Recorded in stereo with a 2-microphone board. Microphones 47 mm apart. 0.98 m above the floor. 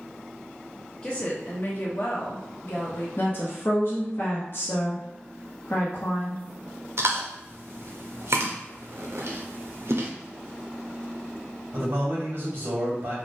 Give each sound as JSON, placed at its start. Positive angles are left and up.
{"t": 1.0, "sound": "a woman speaking", "side_deg": 15, "distance_m": 0.6}
{"t": 3.2, "sound": "a woman speaking", "side_deg": 50, "distance_m": 0.9}
{"t": 7.0, "sound": "chewing", "side_deg": -65, "distance_m": 0.6}
{"t": 11.7, "sound": "a man speaking", "side_deg": -50, "distance_m": 1.6}